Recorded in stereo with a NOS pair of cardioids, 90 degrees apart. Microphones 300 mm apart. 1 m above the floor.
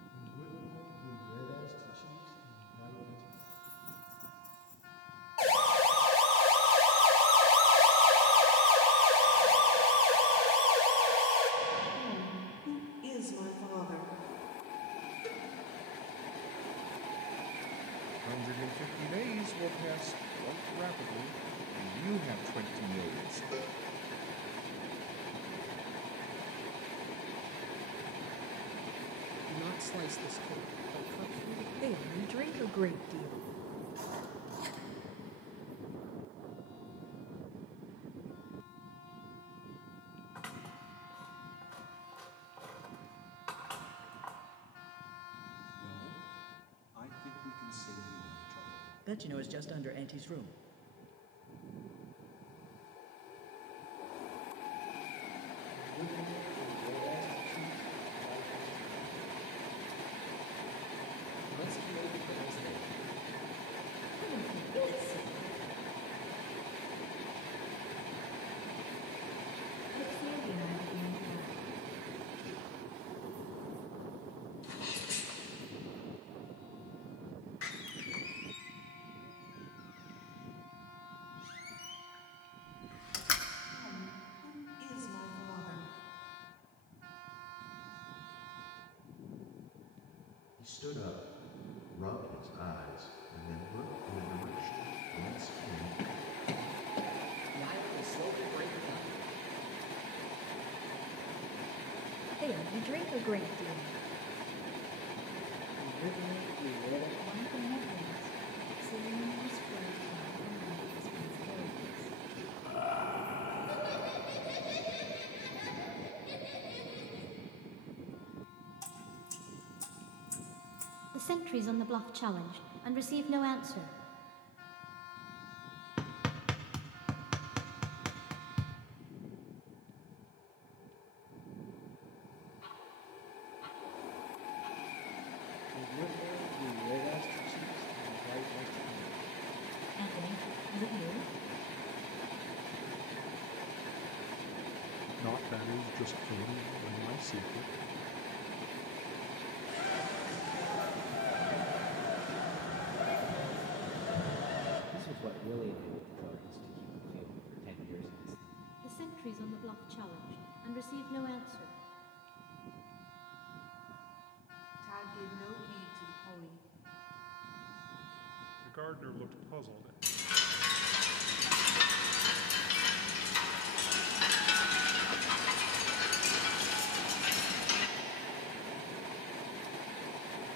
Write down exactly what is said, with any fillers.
one hundred fifty days will pass quite rapidly, and you have twenty millions. Do not slice this cake, but cut through the thin and drink a great deal. Betchino is just under Auntie's room. Let's keep it for this day. He stood up, rubbed his eyes, and then looked in the direction whence came. The island is slowly breaking up. There, you drink a great deal. The river, the water, one of the mountains, sailing was fresh and responsibilities. The sentries on the bluff challenged and received no answer. Anthony, is it you? Not that is just floating in my secret. What Willie did with the drugs to keep the field for ten years in this. The sentries on the bluff challenged and received no answer. Tad gave no heed to the pony. The gardener looked puzzled.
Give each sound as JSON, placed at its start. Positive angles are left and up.
{"t": 0.1, "sound": "a man speaking", "azimuth_deg": 50, "distance_m": 4.5}
{"t": 3.3, "sound": "keys jangling", "azimuth_deg": 65, "distance_m": 5.0}
{"t": 5.4, "sound": "a siren", "azimuth_deg": 50, "distance_m": 3.0}
{"t": 11.9, "sound": "a woman speaking", "azimuth_deg": 55, "distance_m": 3.0}
{"t": 15.2, "sound": "a cowbell", "azimuth_deg": 35, "distance_m": 1.7}
{"t": 18.1, "sound": "a man speaking", "azimuth_deg": -35, "distance_m": 0.7}
{"t": 23.5, "sound": "a cowbell", "azimuth_deg": -10, "distance_m": 1.6}
{"t": 29.5, "sound": "a man speaking", "azimuth_deg": -40, "distance_m": 0.5}
{"t": 31.8, "sound": "a woman speaking", "azimuth_deg": -60, "distance_m": 0.6}
{"t": 33.9, "sound": "writing", "azimuth_deg": -30, "distance_m": 1.5}
{"t": 40.4, "sound": "scissors", "azimuth_deg": 10, "distance_m": 1.8}
{"t": 45.7, "sound": "a man speaking", "azimuth_deg": 65, "distance_m": 5.0}
{"t": 49.1, "sound": "a man speaking", "azimuth_deg": -40, "distance_m": 0.8}
{"t": 55.7, "sound": "a man speaking", "azimuth_deg": 55, "distance_m": 3.5}
{"t": 61.5, "sound": "a man speaking", "azimuth_deg": 60, "distance_m": 3.5}
{"t": 64.2, "sound": "a woman speaking", "azimuth_deg": 65, "distance_m": 3.0}
{"t": 69.9, "sound": "a woman speaking", "azimuth_deg": 45, "distance_m": 4.0}
{"t": 74.6, "sound": "a sneeze", "azimuth_deg": 65, "distance_m": 2.5}
{"t": 77.6, "sound": "a door slam", "azimuth_deg": 50, "distance_m": 1.1}
{"t": 83.7, "sound": "a woman speaking", "azimuth_deg": 65, "distance_m": 5.5}
{"t": 90.6, "sound": "a man speaking", "azimuth_deg": 55, "distance_m": 4.0}
{"t": 96.0, "sound": "footsteps", "azimuth_deg": 50, "distance_m": 4.5}
{"t": 97.5, "sound": "a man speaking", "azimuth_deg": -55, "distance_m": 2.0}
{"t": 102.4, "sound": "a woman speaking", "azimuth_deg": 0, "distance_m": 1.0}
{"t": 105.8, "sound": "a man speaking", "azimuth_deg": 45, "distance_m": 0.9}
{"t": 107.2, "sound": "a woman speaking", "azimuth_deg": 10, "distance_m": 1.3}
{"t": 112.6, "sound": "laughter", "azimuth_deg": 55, "distance_m": 5.5}
{"t": 118.8, "sound": "dripping", "azimuth_deg": 10, "distance_m": 1.5}
{"t": 121.1, "sound": "a woman speaking", "azimuth_deg": -70, "distance_m": 0.8}
{"t": 126.0, "sound": "hammering", "azimuth_deg": -5, "distance_m": 0.6}
{"t": 132.6, "sound": "ticking", "azimuth_deg": 60, "distance_m": 4.5}
{"t": 135.7, "sound": "a man speaking", "azimuth_deg": 40, "distance_m": 0.9}
{"t": 140.0, "sound": "a woman speaking", "azimuth_deg": 20, "distance_m": 1.2}
{"t": 145.2, "sound": "a man speaking", "azimuth_deg": 65, "distance_m": 0.5}
{"t": 149.7, "sound": "a bird", "azimuth_deg": 55, "distance_m": 3.5}
{"t": 154.9, "sound": "a man speaking", "azimuth_deg": -25, "distance_m": 0.8}
{"t": 158.8, "sound": "a woman speaking", "azimuth_deg": 35, "distance_m": 1.3}
{"t": 164.8, "sound": "a woman speaking", "azimuth_deg": 20, "distance_m": 1.6}
{"t": 168.6, "sound": "a man speaking", "azimuth_deg": -50, "distance_m": 0.6}
{"t": 170.0, "sound": "a chime", "azimuth_deg": 60, "distance_m": 1.0}